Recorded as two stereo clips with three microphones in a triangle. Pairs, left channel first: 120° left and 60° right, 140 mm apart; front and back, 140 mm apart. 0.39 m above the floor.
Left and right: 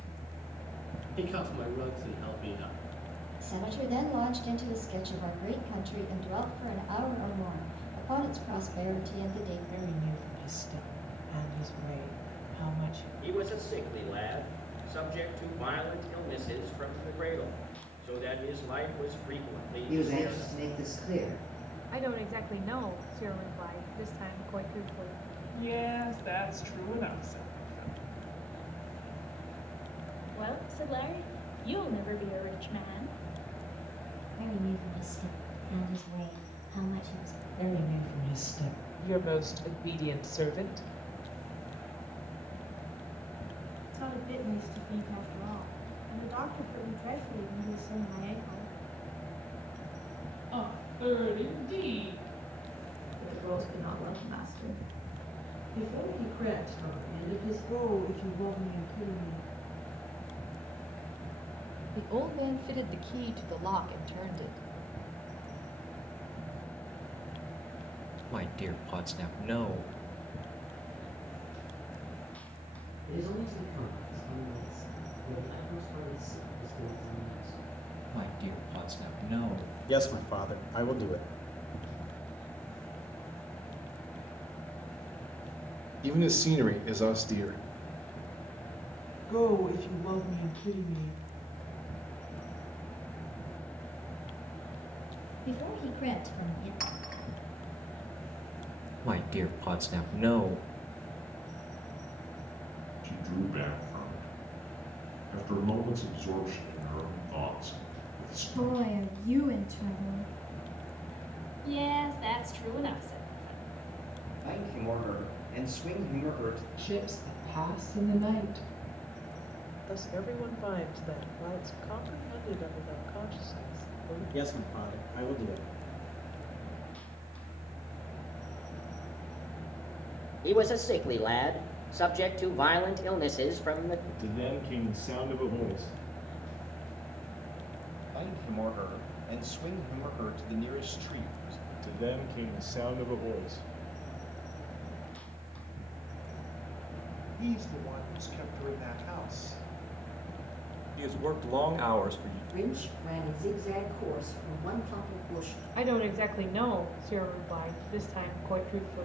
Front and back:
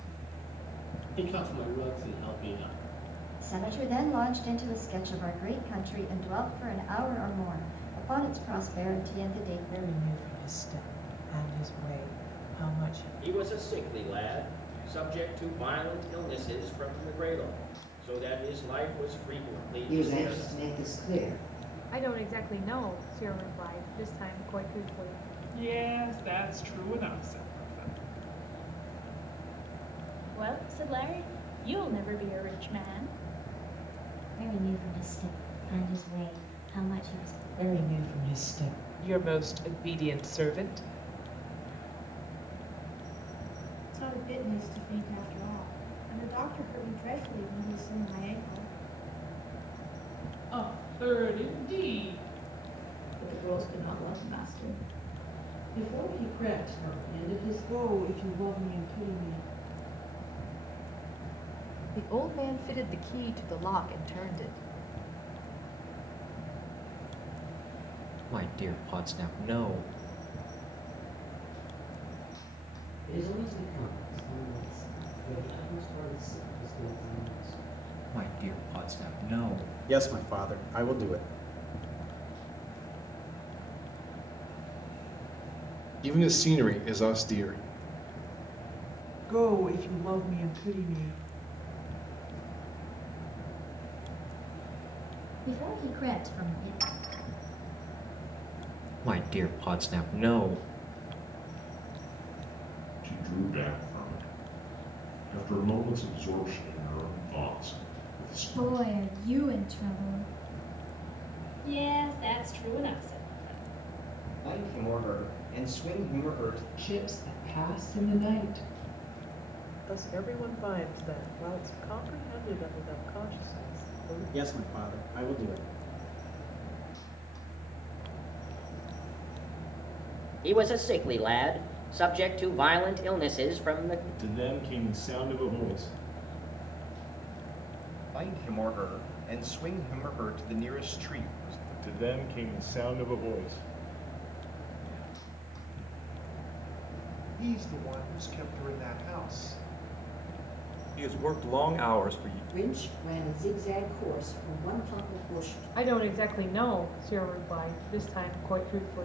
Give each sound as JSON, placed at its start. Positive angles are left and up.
{"t": 1.2, "sound": "a man speaking", "azimuth_deg": -40, "distance_m": 4.0}
{"t": 3.4, "sound": "a woman speaking", "azimuth_deg": -105, "distance_m": 2.5}
{"t": 9.7, "sound": "a woman speaking", "azimuth_deg": -65, "distance_m": 1.6}
{"t": 13.2, "sound": "a man speaking", "azimuth_deg": -140, "distance_m": 4.0}
{"t": 19.9, "sound": "a man speaking", "azimuth_deg": -45, "distance_m": 6.0}
{"t": 21.9, "sound": "a woman speaking", "azimuth_deg": -25, "distance_m": 0.8}
{"t": 25.5, "sound": "a woman speaking", "azimuth_deg": -175, "distance_m": 1.8}
{"t": 30.4, "sound": "a woman speaking", "azimuth_deg": 150, "distance_m": 1.2}
{"t": 34.4, "sound": "a woman speaking", "azimuth_deg": -80, "distance_m": 3.0}
{"t": 37.6, "sound": "a woman speaking", "azimuth_deg": 155, "distance_m": 2.0}
{"t": 39.0, "sound": "a woman speaking", "azimuth_deg": 95, "distance_m": 1.1}
{"t": 43.9, "sound": "a woman speaking", "azimuth_deg": -15, "distance_m": 3.0}
{"t": 50.5, "sound": "a woman speaking", "azimuth_deg": -80, "distance_m": 2.5}
{"t": 53.2, "sound": "a woman speaking", "azimuth_deg": -25, "distance_m": 4.5}
{"t": 55.7, "sound": "a woman speaking", "azimuth_deg": -25, "distance_m": 5.0}
{"t": 57.7, "sound": "a woman speaking", "azimuth_deg": 155, "distance_m": 2.5}
{"t": 62.0, "sound": "a woman speaking", "azimuth_deg": -55, "distance_m": 0.9}
{"t": 68.3, "sound": "a man speaking", "azimuth_deg": -155, "distance_m": 1.0}
{"t": 73.1, "sound": "a man speaking", "azimuth_deg": -25, "distance_m": 3.5}
{"t": 78.1, "sound": "a man speaking", "azimuth_deg": -115, "distance_m": 2.5}
{"t": 79.9, "sound": "a man speaking", "azimuth_deg": 135, "distance_m": 1.3}
{"t": 86.0, "sound": "a man speaking", "azimuth_deg": -85, "distance_m": 1.0}
{"t": 89.3, "sound": "a woman speaking", "azimuth_deg": 120, "distance_m": 1.5}
{"t": 95.5, "sound": "a woman speaking", "azimuth_deg": 130, "distance_m": 1.6}
{"t": 96.8, "sound": "a clink", "azimuth_deg": -145, "distance_m": 3.5}
{"t": 99.0, "sound": "a man speaking", "azimuth_deg": -105, "distance_m": 1.0}
{"t": 103.0, "sound": "a man speaking", "azimuth_deg": -20, "distance_m": 5.5}
{"t": 108.5, "sound": "a woman speaking", "azimuth_deg": -130, "distance_m": 3.5}
{"t": 111.6, "sound": "a woman speaking", "azimuth_deg": -20, "distance_m": 2.0}
{"t": 114.4, "sound": "a man speaking", "azimuth_deg": -50, "distance_m": 5.5}
{"t": 116.8, "sound": "a woman speaking", "azimuth_deg": -10, "distance_m": 3.5}
{"t": 119.9, "sound": "a woman speaking", "azimuth_deg": 50, "distance_m": 1.0}
{"t": 124.3, "sound": "a man speaking", "azimuth_deg": 160, "distance_m": 1.4}
{"t": 130.4, "sound": "a man speaking", "azimuth_deg": 115, "distance_m": 0.8}
{"t": 134.1, "sound": "a man speaking", "azimuth_deg": -140, "distance_m": 3.5}
{"t": 138.1, "sound": "a man speaking", "azimuth_deg": -100, "distance_m": 1.4}
{"t": 141.7, "sound": "a man speaking", "azimuth_deg": -110, "distance_m": 1.1}
{"t": 147.4, "sound": "a man speaking", "azimuth_deg": -125, "distance_m": 2.5}
{"t": 151.0, "sound": "a man speaking", "azimuth_deg": -55, "distance_m": 1.0}
{"t": 152.5, "sound": "a woman speaking", "azimuth_deg": -35, "distance_m": 5.0}
{"t": 155.8, "sound": "a woman speaking", "azimuth_deg": -50, "distance_m": 1.3}